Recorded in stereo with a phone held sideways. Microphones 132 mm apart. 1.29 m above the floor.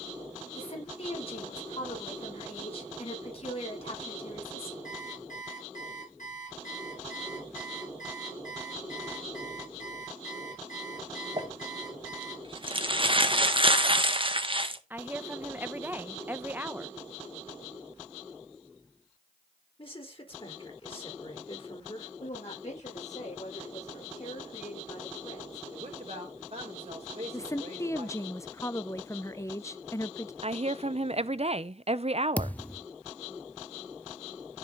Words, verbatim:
The sympathy of James, probably from her age and her peculiar attachment to her sister. I hear from him every day, every hour. Missus Fitzpatrick is separated from her. We will not venture to say whether it was from terror created by the twins. They whipped about, found themselves facing the sympathy of Jane was probably from her age and her. I hear from him every day, every hour.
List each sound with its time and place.
0.5 s a woman speaking: 50° left (ahead or behind), 9.5 m
4.8 s an alarm clock: 70° left (ahead or behind), 8 m
11.4 s crumpling: 40° right (ahead or behind), 1.4 m
14.9 s a woman speaking: 15° right (ahead or behind), 1.0 m
19.8 s a woman speaking: 40° left (ahead or behind), 4.5 m
22.2 s a woman speaking: 60° left (ahead or behind), 6.5 m
25.7 s a man speaking: 50° right (ahead or behind), 5.5 m
27.3 s a woman speaking: 20° left (ahead or behind), 0.5 m
30.4 s a woman speaking: 50° right (ahead or behind), 0.7 m
32.4 s a thud: 10° left (ahead or behind), 0.7 m